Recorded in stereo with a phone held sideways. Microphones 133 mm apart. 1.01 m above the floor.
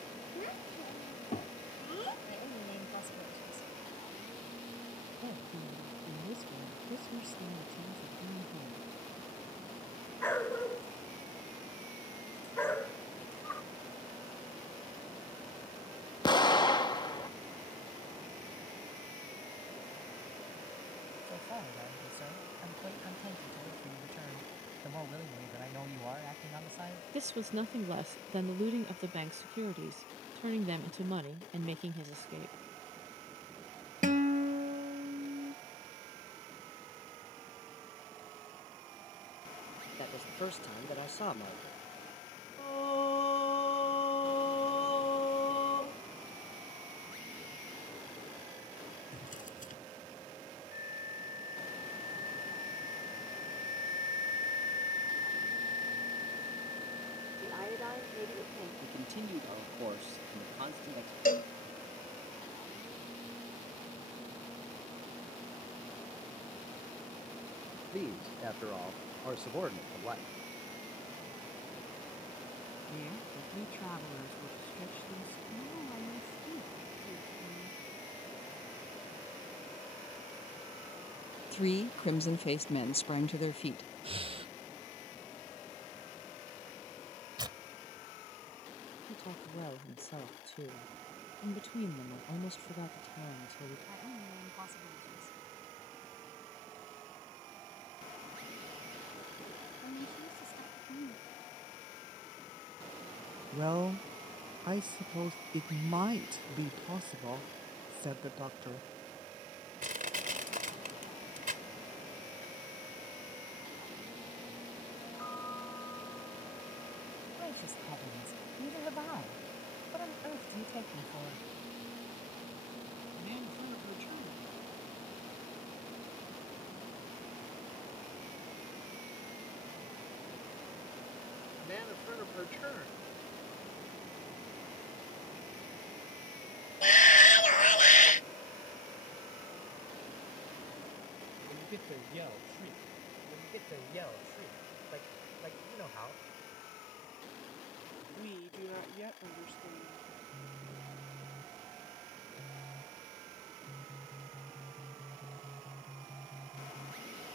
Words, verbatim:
This was nothing less than the looting of the bank's securities, turning them into money and making his escape. That was the first time that I saw Margaret. We continued our course in the constant exploration. These, after all, are subordinate to life. There, the three travelers were to stretch these small lines deep. Three crimson-faced men sprang to their feet. Talked well himself, too. In between them, I almost forgot the town until we had unknown possibilities. And then she used to stop with me. Well, I suppose it might be possible, said the doctor. Gracious heavens, neither have I. What on earth do you take me for? Man full of return. Man in front of her turn. When you get to yell, shriek. When you get to yell, shriek. Like, like, you know how. We do not yet understand.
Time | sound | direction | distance
0.3 | a child speaking | 80° left | ?
2.3 | a woman speaking | 70° left (ahead or behind) | ?
5.2 | a woman speaking | 70° right (ahead or behind) | ?
10.2 | a dog barking | 15° left (ahead or behind) | ?
16.2 | an explosion | 30° left (ahead or behind) | ?
21.3 | a man speaking | 15° right (ahead or behind) | ?
27.1 | a woman speaking | 55° right (ahead or behind) | ?
34.0 | a guitar | 65° right (ahead or behind) | ?
40.0 | a man speaking | 50° left (ahead or behind) | ?
42.6 | singing | 45° left (ahead or behind) | ?
49.1 | a drawer | 75° left (ahead or behind) | ?
50.7 | a flute | 75° left (ahead or behind) | ?
57.4 | a woman speaking | 10° right (ahead or behind) | ?
58.8 | a man speaking | 55° right (ahead or behind) | ?
61.2 | a cowbell | 85° left | ?
67.9 | a man speaking | 5° right (ahead or behind) | ?
72.9 | a woman speaking | 10° left (ahead or behind) | ?
75.5 | a woman speaking | 25° left (ahead or behind) | ?
81.5 | a woman speaking | 45° left (ahead or behind) | ?
84.0 | breathing | 40° right (ahead or behind) | ?
87.4 | tearing paper | 30° right (ahead or behind) | ?
89.1 | a woman speaking | 45° left (ahead or behind) | ?
93.9 | a woman speaking | 20° right (ahead or behind) | ?
99.8 | a woman speaking | 85° left | ?
103.5 | a man speaking | 35° right (ahead or behind) | ?
109.8 | crushing | 75° right (ahead or behind) | ?
115.0 | a chime | 15° left (ahead or behind) | ?
117.4 | a woman speaking | 15° left (ahead or behind) | ?
123.2 | a woman speaking | 50° right (ahead or behind) | ?
131.6 | a woman speaking | 10° left (ahead or behind) | ?
136.8 | a shout | 65° left (ahead or behind) | ?
141.5 | a man speaking | 65° right (ahead or behind) | ?
143.3 | a man speaking | 20° left (ahead or behind) | ?
148.2 | a woman speaking | 75° left (ahead or behind) | ?
150.1 | a phone buzzing | 10° right (ahead or behind) | ?